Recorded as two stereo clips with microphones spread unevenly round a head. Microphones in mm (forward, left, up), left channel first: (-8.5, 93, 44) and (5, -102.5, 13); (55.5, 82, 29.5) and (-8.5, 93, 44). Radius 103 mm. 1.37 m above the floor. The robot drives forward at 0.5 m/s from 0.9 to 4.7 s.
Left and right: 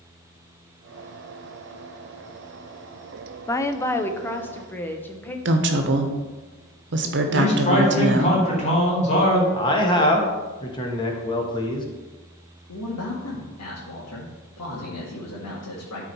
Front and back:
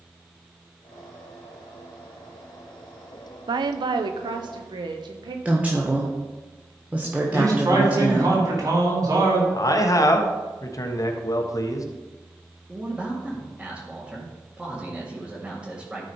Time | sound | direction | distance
3.5 | a woman speaking | 170° left | 0.5 m
5.5 | a woman speaking | 110° right | 1.3 m
7.3 | a man speaking | 150° left | 4 m
9.5 | a man speaking | 25° left | 1.4 m
12.7 | a man speaking | 95° left | 2 m